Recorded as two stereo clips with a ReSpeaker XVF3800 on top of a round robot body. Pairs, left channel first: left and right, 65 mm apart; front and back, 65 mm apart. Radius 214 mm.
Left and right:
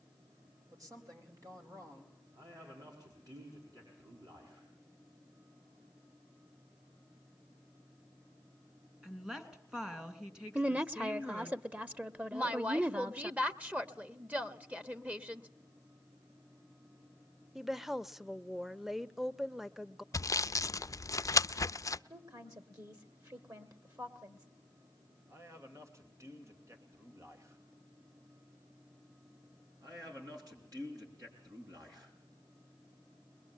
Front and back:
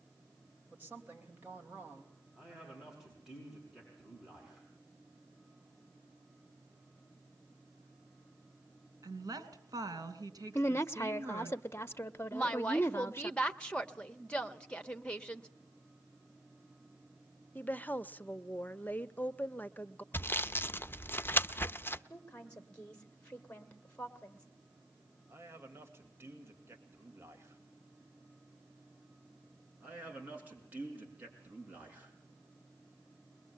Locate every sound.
0.7 s a woman speaking: 120° right, 4 m
2.3 s a man speaking: 100° right, 5.5 m
9.0 s a woman speaking: 170° right, 3 m
10.6 s a woman speaking: 35° right, 1.0 m
12.3 s a woman speaking: 55° right, 1.5 m
17.6 s a woman speaking: 10° right, 1.0 m
20.1 s sawing: 55° left, 0.5 m
22.1 s a woman speaking: 70° right, 2 m
25.3 s a man speaking: 130° right, 2.5 m
29.8 s a man speaking: 115° right, 7 m